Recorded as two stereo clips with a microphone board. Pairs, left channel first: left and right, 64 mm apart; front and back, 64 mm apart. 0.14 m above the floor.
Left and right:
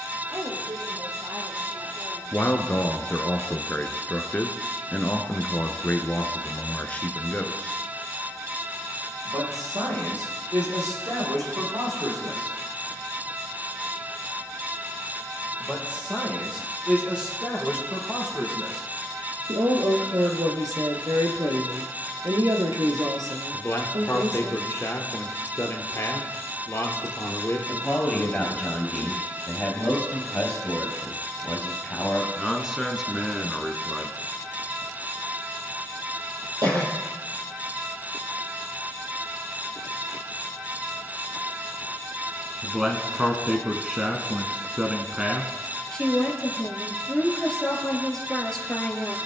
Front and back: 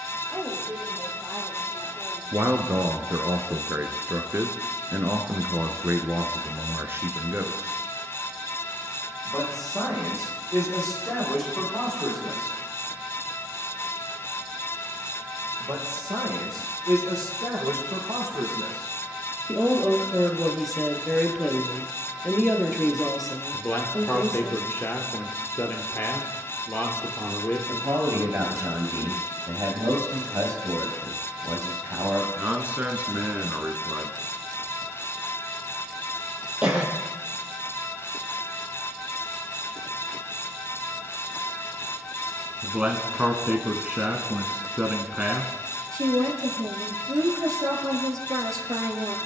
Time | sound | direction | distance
0.3 | a woman speaking | 90° right | 4.5 m
2.3 | a man speaking | 150° left | 1.5 m
9.2 | a man speaking | 85° right | 6.5 m
15.6 | a man speaking | 160° right | 4.5 m
19.5 | a woman speaking | 90° right | 2.5 m
23.5 | a man speaking | 45° left | 2.5 m
27.7 | a man speaking | 160° left | 3.5 m
32.4 | a man speaking | 170° right | 1.5 m
36.6 | a cough | 110° right | 4.5 m
42.6 | a man speaking | 145° right | 1.4 m
45.9 | a woman speaking | 165° left | 2.5 m